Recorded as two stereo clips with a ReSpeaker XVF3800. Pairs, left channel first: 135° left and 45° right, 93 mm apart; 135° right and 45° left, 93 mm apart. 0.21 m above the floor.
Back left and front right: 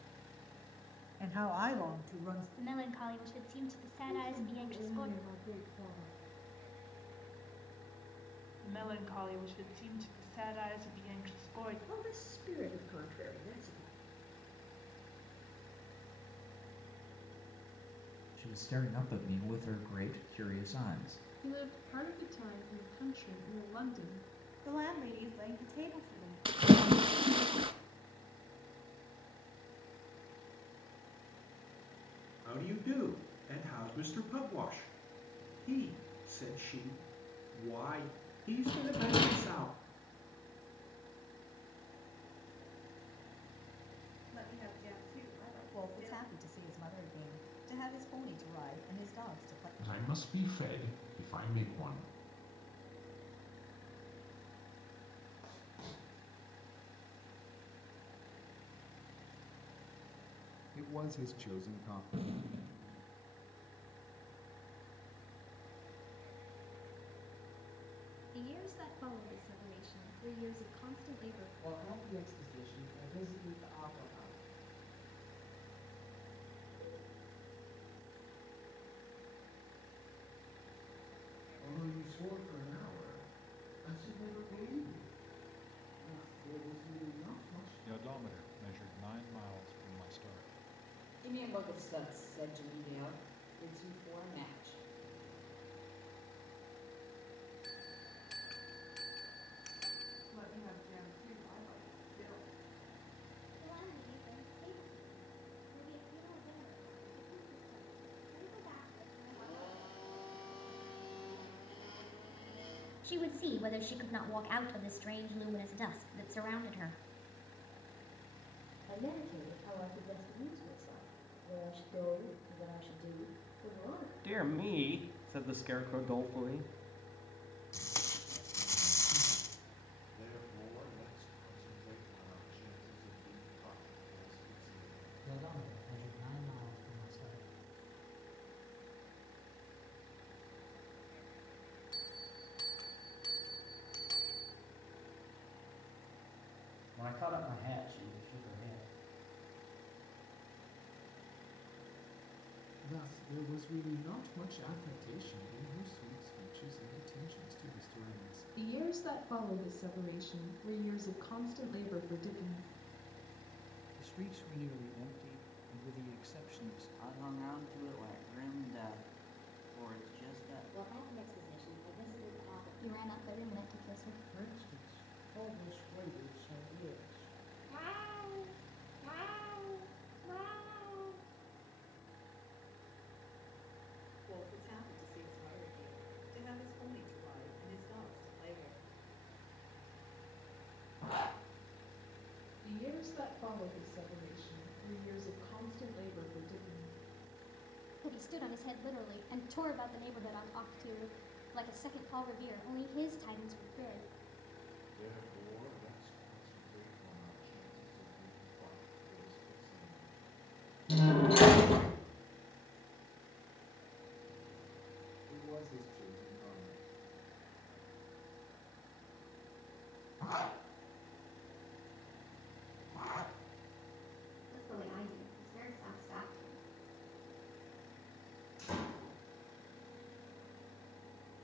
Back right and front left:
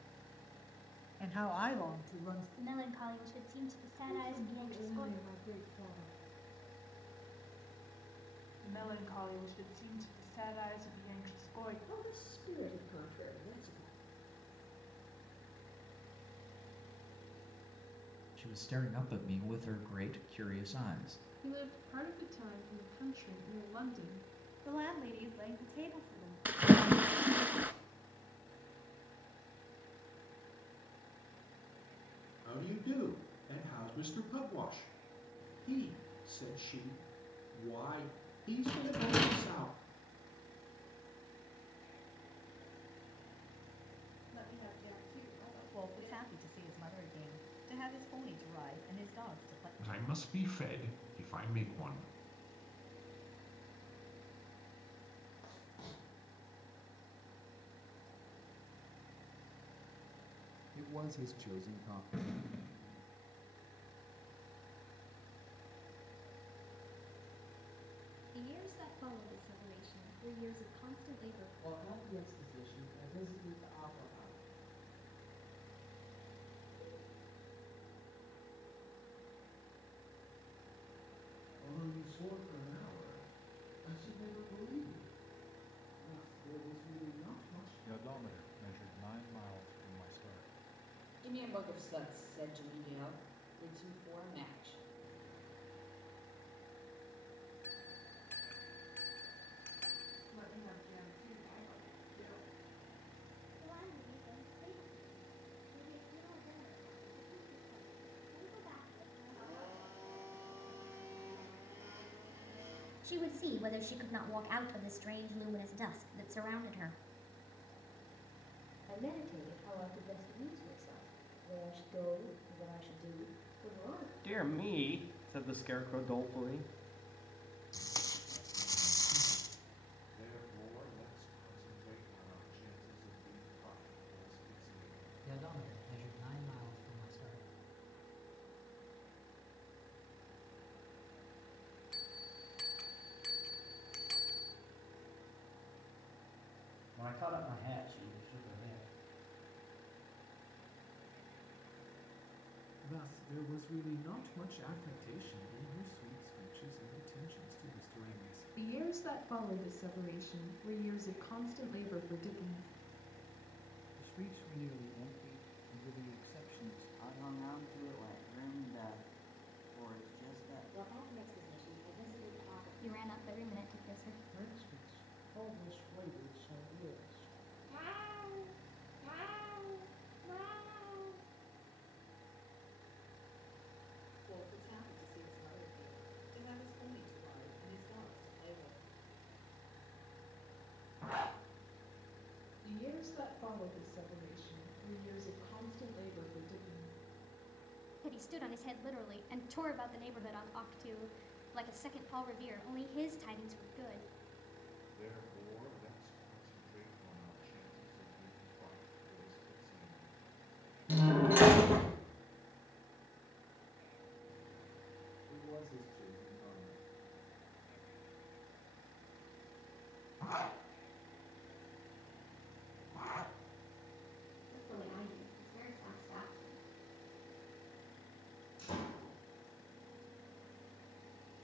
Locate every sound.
1.2 s a woman speaking: 15° right, 1.0 m; by 2.5 s 110° right, 1.6 m
2.6 s a woman speaking: 55° left, 1.9 m
4.1 s a woman speaking: 175° left, 3.5 m
8.6 s a woman speaking: 120° right, 1.7 m
11.9 s a woman speaking: 140° right, 2.5 m
18.4 s a man speaking: 130° left, 1.3 m
21.4 s a woman speaking: 90° left, 2 m
24.6 s a woman speaking: 5° right, 1.7 m
26.4 s a splash: 25° right, 0.7 m
32.5 s a man speaking: 160° right, 3 m
38.6 s a rattle: 145° left, 2 m
44.3 s a woman speaking: 165° right, 4 m
45.7 s a woman speaking: 110° left, 1.3 m
49.8 s a man speaking: 145° left, 2.5 m
55.4 s writing: straight behind, 6.5 m
60.8 s a man speaking: 55° left, 1.4 m
62.1 s an explosion: 50° right, 0.5 m
68.3 s a woman speaking: 35° left, 3 m
71.6 s a woman speaking: 160° right, 9.5 m
76.8 s a cowbell: 80° left, 5 m
81.6 s a man speaking: 160° right, 9 m
86.0 s a man speaking: straight behind, 6 m
87.8 s a man speaking: 130° right, 1.1 m
91.2 s a woman speaking: 75° left, 6 m
97.6 s a bell: 140° right, 1.6 m
100.3 s a woman speaking: 155° right, 6.5 m
103.6 s a woman speaking: 105° left, 5 m
109.3 s a blender: 110° left, 3 m
113.0 s a woman speaking: 85° left, 1.5 m
118.9 s a woman speaking: 135° left, 5 m
124.2 s a man speaking: 85° right, 1.2 m
127.7 s tape being pulled: 175° right, 0.7 m
130.2 s a man speaking: 160° left, 7 m
135.2 s a man speaking: 20° right, 1.7 m
141.9 s a bell: 130° left, 1.2 m
147.0 s a man speaking: 10° left, 3.5 m
152.8 s a man speaking: 160° left, 2.5 m
158.6 s a woman speaking: 170° left, 2 m
164.0 s a man speaking: 130° right, 1.0 m
167.0 s a man speaking: 145° right, 1.9 m
170.7 s a woman speaking: 55° left, 4 m
172.8 s a woman speaking: 155° left, 1.5 m
174.3 s a man speaking: 80° left, 3.5 m
177.7 s a cat meowing: 55° left, 3 m
184.3 s a woman speaking: 160° right, 4 m
191.0 s a zipper: 120° left, 3 m
192.6 s a woman speaking: straight behind, 8.5 m
198.0 s a woman speaking: 135° left, 1.4 m
205.0 s a man speaking: 130° left, 4.5 m
210.9 s a door slam: 115° left, 4.5 m
215.3 s a man speaking: 170° right, 9.5 m
220.2 s a zipper: 175° left, 1.6 m
224.5 s a woman speaking: 170° right, 10 m
228.6 s a door slam: 165° right, 8.5 m